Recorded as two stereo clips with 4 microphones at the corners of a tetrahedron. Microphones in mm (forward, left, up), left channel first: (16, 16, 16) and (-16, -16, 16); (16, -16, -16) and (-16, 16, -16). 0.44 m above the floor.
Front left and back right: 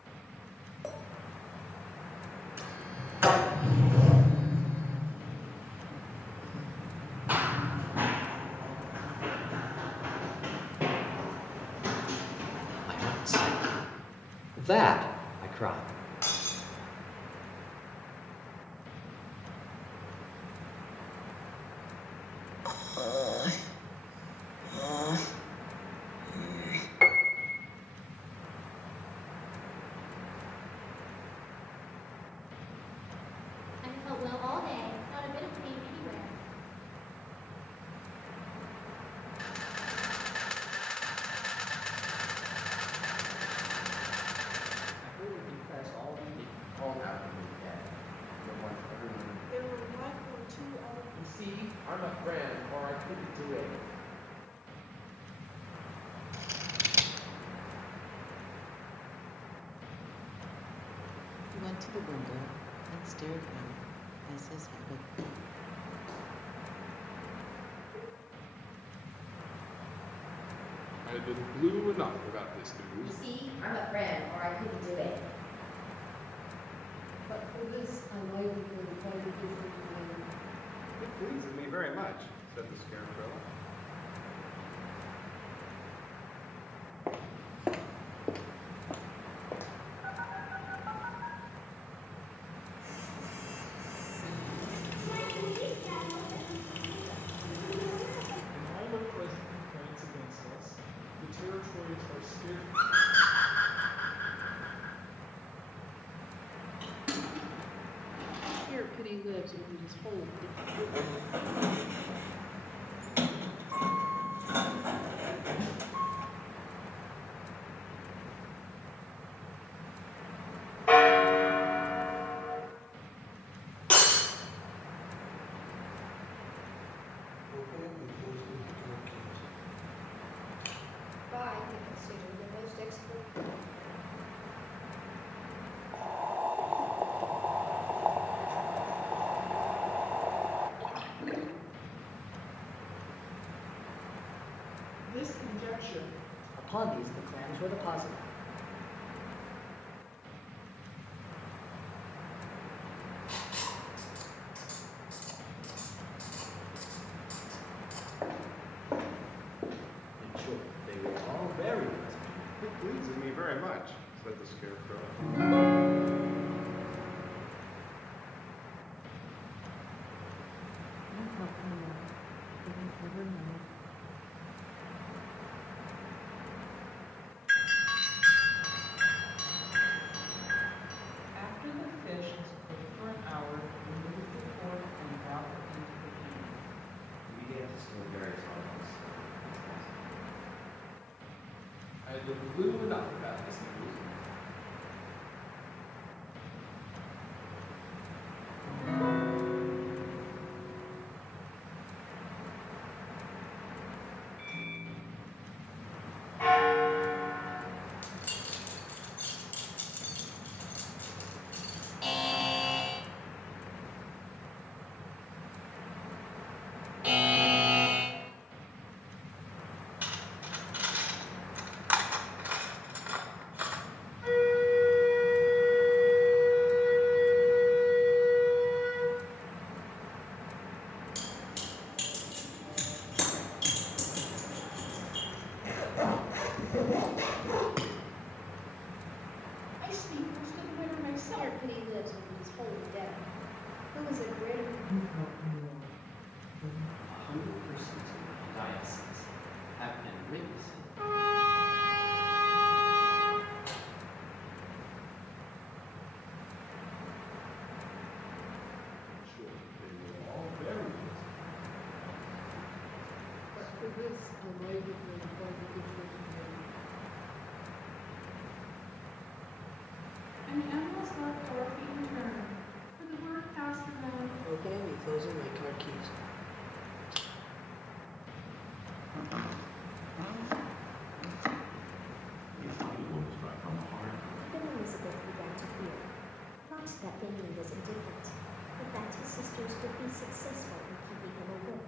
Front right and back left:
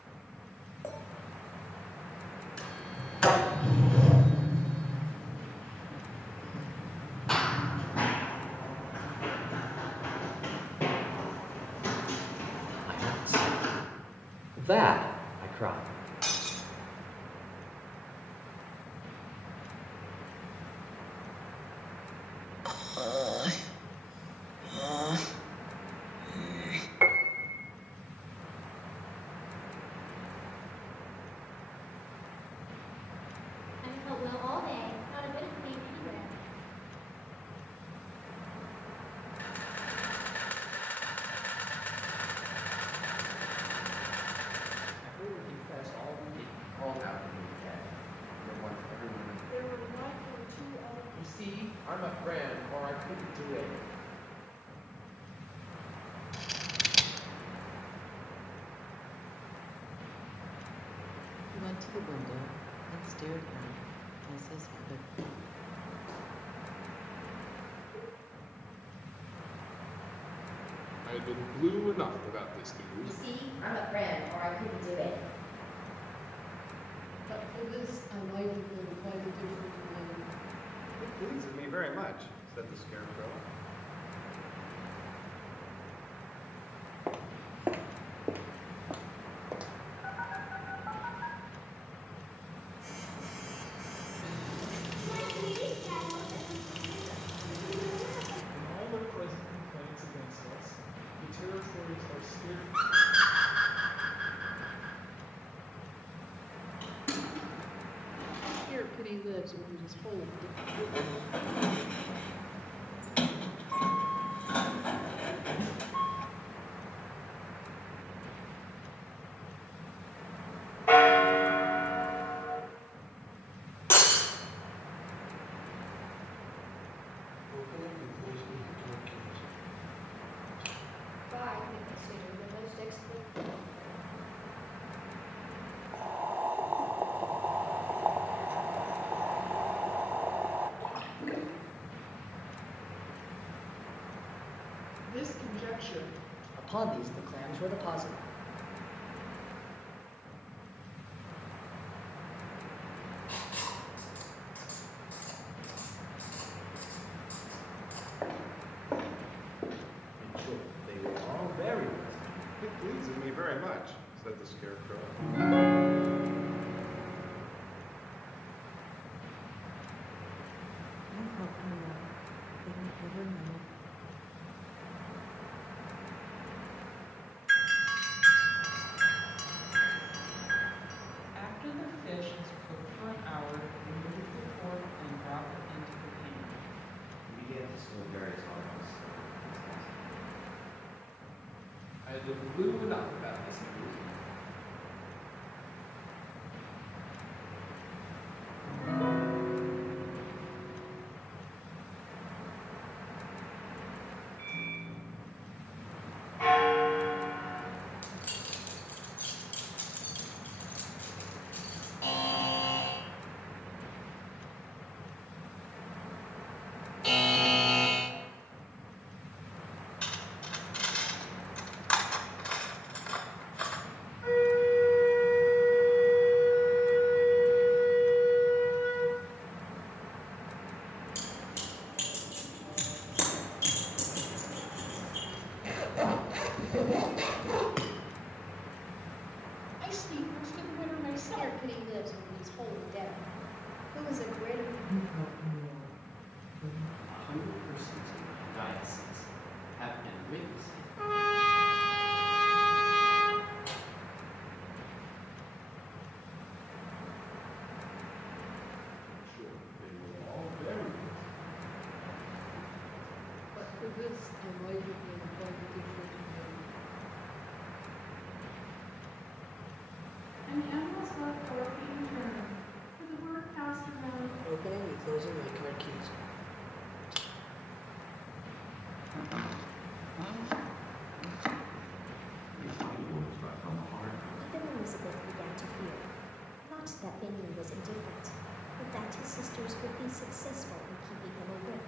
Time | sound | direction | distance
0.8 | a clink | 55° right | 1.5 m
2.6 | a sliding door | 110° right | 3 m
7.3 | running footsteps | 120° right | 0.5 m
12.9 | a man speaking | 120° left | 1.1 m
16.2 | breaking glass | 30° left | 1.2 m
22.6 | breathing | 55° left | 0.5 m
27.0 | a piano | 120° left | 0.6 m
33.8 | a woman speaking | 65° right | 1.7 m
39.4 | a camera shutter | 25° right | 0.6 m
45.0 | a man speaking | 120° right | 1.3 m
46.6 | a man speaking | straight ahead | 2.5 m
49.5 | a woman speaking | 40° right | 1.9 m
51.1 | a woman speaking | 135° right | 1.4 m
56.3 | scissors | 135° right | 0.6 m
61.5 | a woman speaking | 45° right | 0.8 m
65.2 | an explosion | 20° right | 3.5 m
67.9 | a cowbell | 85° right | 2.5 m
71.1 | a man speaking | 110° right | 0.8 m
73.0 | a woman speaking | 15° right | 5.5 m
77.3 | a woman speaking | 35° left | 2 m
81.0 | a man speaking | 10° left | 1.1 m
87.1 | footsteps | 165° right | 0.7 m
90.0 | a phone buzzing | 135° right | 1.9 m
94.2 | a running tap | 35° left | 0.6 m
98.5 | a man speaking | 85° right | 1.3 m
102.7 | a scream | 70° left | 1.2 m
106.8 | crushing | 75° right | 4 m
108.7 | a woman speaking | 160° right | 0.8 m
110.6 | a sliding door | 105° right | 0.6 m
115.6 | a snare drum | 5° right | 1.7 m
120.9 | a bell | 10° right | 0.8 m
123.9 | breaking glass | 15° right | 3 m
127.5 | keys jangling | 75° left | 1.3 m
131.3 | a woman speaking | 170° right | 1.8 m
133.4 | an explosion | 40° left | 0.5 m
135.9 | boiling | 175° left | 0.5 m
140.8 | a splash | 70° right | 1.4 m
145.1 | a woman speaking | 25° left | 4.5 m
146.6 | a man speaking | 20° left | 1.1 m
153.3 | writing | 10° right | 1.4 m
158.2 | footsteps | 115° right | 2.5 m
160.2 | a man speaking | 160° left | 1.5 m
162.6 | a man speaking | 75° left | 1.2 m
165.2 | a piano | 165° right | 1.0 m
171.1 | a woman speaking | 35° left | 0.8 m
177.5 | a doorbell | 145° right | 1.5 m
181.3 | a woman speaking | 110° right | 2.5 m
187.3 | a man speaking | straight ahead | 5 m
192.1 | a man speaking | 10° right | 2.5 m
198.6 | a piano | 15° right | 1.2 m
204.4 | a microwave | 65° right | 2.5 m
206.4 | a bell | 5° right | 4.5 m
208.0 | keys jangling | straight ahead | 1.3 m
212.0 | a buzzer | 45° right | 0.6 m
217.0 | a buzzer | 120° right | 0.9 m
220.0 | cutlery clinking | 100° right | 0.9 m
224.2 | a flute | 55° right | 2.0 m
231.2 | keys jangling | 30° right | 5 m
235.3 | a zipper | 65° left | 1.3 m
237.8 | breaking glass | 125° right | 2 m
239.8 | a woman speaking | 125° right | 2.0 m
241.4 | a woman speaking | 140° right | 1.9 m
244.8 | a woman speaking | 15° left | 4.5 m
247.1 | a man speaking | 5° right | 3.5 m
251.0 | a trumpet | 130° right | 1.9 m
253.7 | tearing paper | straight ahead | 3.5 m
259.1 | a man speaking | 25° right | 2.5 m
263.6 | a woman speaking | 10° left | 1.4 m
270.5 | a woman speaking | 35° right | 4 m
274.4 | keys jangling | 175° right | 0.7 m
279.1 | chopping | 160° right | 0.8 m
282.6 | a man speaking | 55° right | 3.5 m
284.4 | a woman speaking | 155° right | 1.3 m